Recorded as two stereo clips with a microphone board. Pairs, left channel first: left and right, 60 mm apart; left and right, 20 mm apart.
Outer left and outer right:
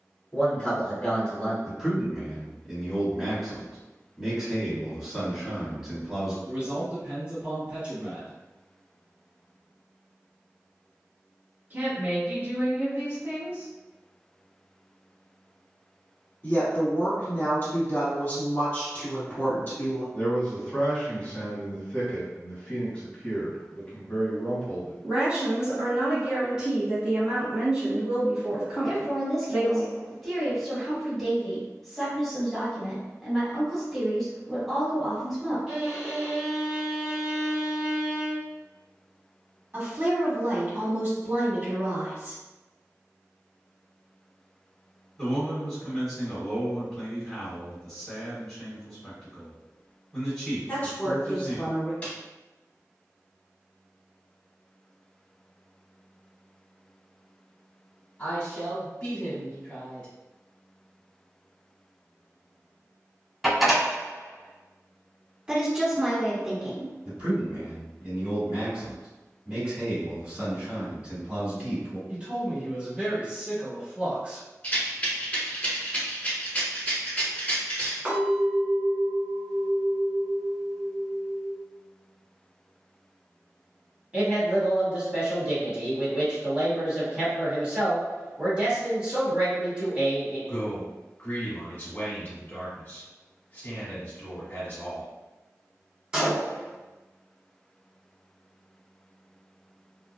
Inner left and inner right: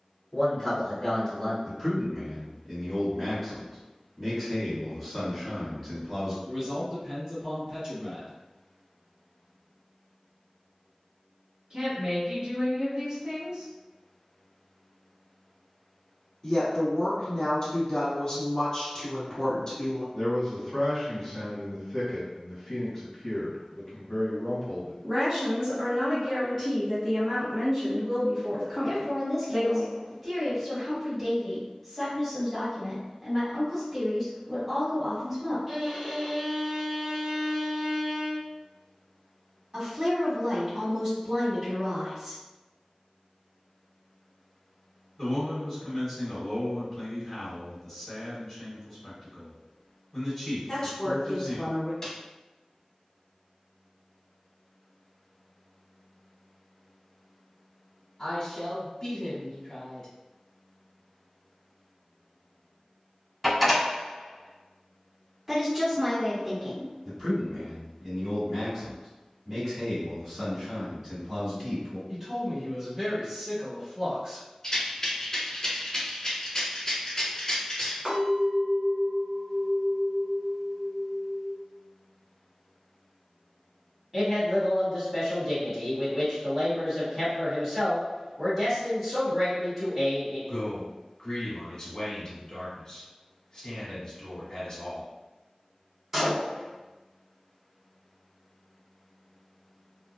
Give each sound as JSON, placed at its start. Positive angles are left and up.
{"t": 0.3, "sound": "a man speaking", "side_deg": 15, "distance_m": 1.1}
{"t": 1.6, "sound": "a man speaking", "side_deg": -5, "distance_m": 1.0}
{"t": 6.5, "sound": "a man speaking", "side_deg": -20, "distance_m": 1.8}
{"t": 11.7, "sound": "a woman speaking", "side_deg": -30, "distance_m": 1.2}
{"t": 16.4, "sound": "a woman speaking", "side_deg": 30, "distance_m": 1.5}
{"t": 20.1, "sound": "a man speaking", "side_deg": 20, "distance_m": 1.2}
{"t": 25.0, "sound": "a woman speaking", "side_deg": -15, "distance_m": 1.5}
{"t": 28.8, "sound": "a woman speaking", "side_deg": 5, "distance_m": 1.2}
{"t": 35.7, "sound": "a violin", "side_deg": -15, "distance_m": 1.6}
{"t": 39.7, "sound": "a woman speaking", "side_deg": -30, "distance_m": 1.5}
{"t": 45.2, "sound": "a man speaking", "side_deg": 5, "distance_m": 1.5}
{"t": 50.7, "sound": "a woman speaking", "side_deg": 30, "distance_m": 1.3}
{"t": 52.0, "sound": "a snare drum", "side_deg": 25, "distance_m": 0.8}
{"t": 58.2, "sound": "a woman speaking", "side_deg": 25, "distance_m": 1.0}
{"t": 63.4, "sound": "a door slam", "side_deg": 0, "distance_m": 1.1}
{"t": 65.5, "sound": "a woman speaking", "side_deg": -20, "distance_m": 1.7}
{"t": 67.0, "sound": "a man speaking", "side_deg": -20, "distance_m": 1.7}
{"t": 72.1, "sound": "a man speaking", "side_deg": -25, "distance_m": 1.3}
{"t": 74.6, "sound": "a rattle", "side_deg": 25, "distance_m": 0.9}
{"t": 78.0, "sound": "a clink", "side_deg": -45, "distance_m": 1.5}
{"t": 84.1, "sound": "a man speaking", "side_deg": -20, "distance_m": 1.6}
{"t": 90.5, "sound": "a man speaking", "side_deg": 35, "distance_m": 1.3}
{"t": 96.1, "sound": "a door slam", "side_deg": -15, "distance_m": 1.0}